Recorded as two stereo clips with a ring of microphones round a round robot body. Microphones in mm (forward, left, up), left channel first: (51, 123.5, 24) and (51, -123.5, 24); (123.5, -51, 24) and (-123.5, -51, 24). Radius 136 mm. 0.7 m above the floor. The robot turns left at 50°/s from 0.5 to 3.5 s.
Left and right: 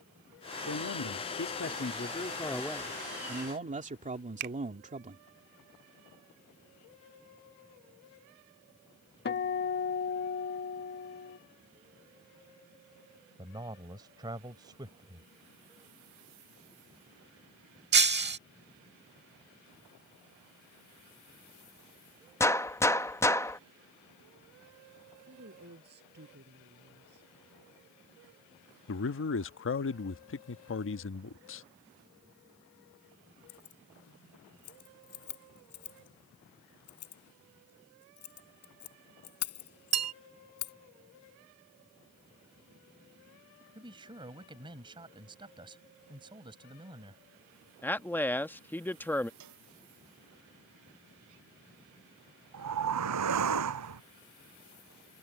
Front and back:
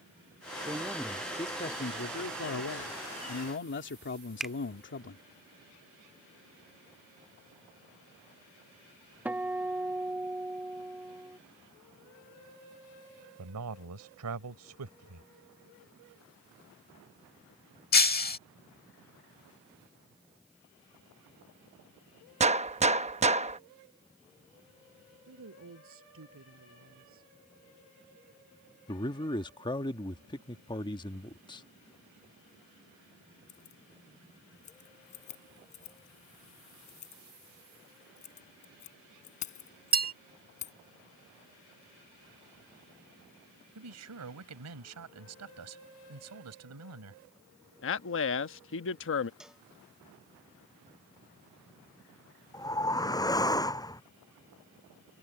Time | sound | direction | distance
0.7 | a man speaking | 110° left | ?
4.4 | a finger snap | 90° right | ?
9.2 | a guitar | 100° left | ?
13.4 | a man speaking | 165° right | ?
17.9 | breaking glass | 50° right | ?
22.4 | a gunshot | 155° left | ?
25.3 | a woman speaking | 145° right | ?
28.9 | a man speaking | 70° left | ?
33.5 | keys jangling | 65° left | ?
39.9 | a bell | 125° right | ?
43.8 | a man speaking | 165° right | ?
47.8 | a man speaking | 10° left | ?
49.4 | a cowbell | 90° right | ?
52.5 | a whoosh | 75° right | ?